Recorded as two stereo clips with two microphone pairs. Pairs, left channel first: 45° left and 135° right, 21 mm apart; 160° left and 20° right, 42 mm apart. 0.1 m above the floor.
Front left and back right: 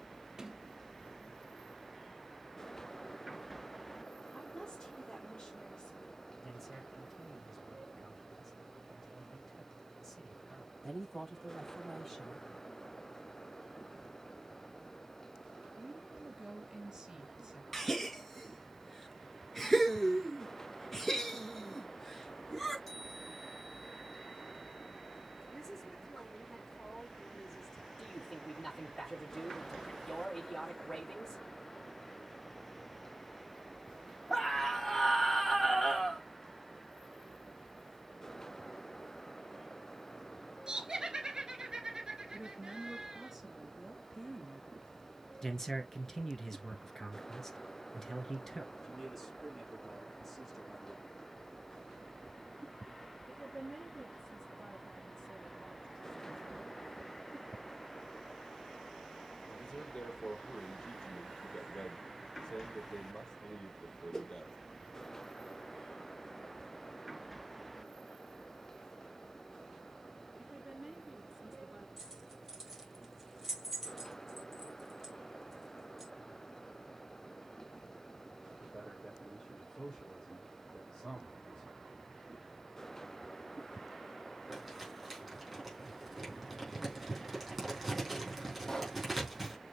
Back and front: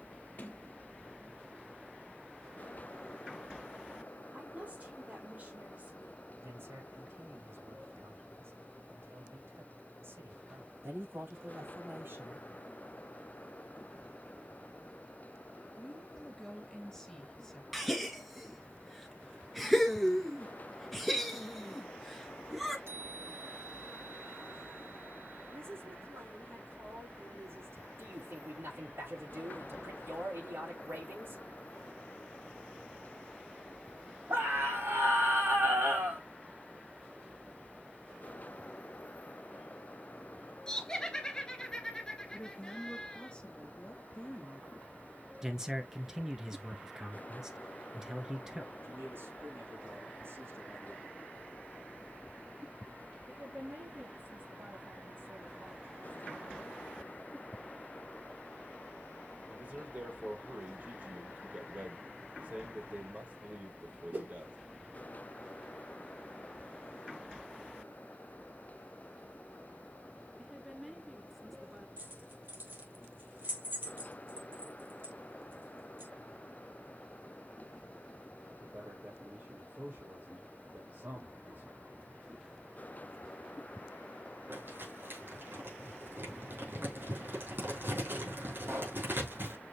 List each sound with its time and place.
0.4 s a sliding door: 160° left, 1.1 m
4.3 s a woman speaking: 5° left, 3 m
6.4 s a man speaking: 35° right, 4 m
10.8 s a woman speaking: 35° right, 5 m
15.8 s a woman speaking: 145° right, 1.5 m
17.7 s a gasp: 65° left, 1.2 m
22.9 s a chime: 40° right, 5 m
25.5 s a woman speaking: 25° right, 4.5 m
28.0 s a man speaking: 25° right, 5 m
34.3 s a scream: 20° right, 5 m
40.7 s laughter: 145° right, 1.4 m
42.3 s a woman speaking: 155° left, 1.2 m
45.4 s a man speaking: 35° left, 1.1 m
48.8 s a man speaking: 35° right, 5 m
53.3 s a woman speaking: 40° right, 3.5 m
59.5 s a man speaking: 15° left, 2.5 m
64.1 s a whoosh: straight ahead, 2 m
70.4 s a woman speaking: 110° right, 1.1 m
72.0 s keys jangling: 35° right, 2 m
78.6 s a man speaking: 5° right, 3 m
84.5 s crumpling: 40° right, 4 m
88.6 s a pop: 15° right, 1.4 m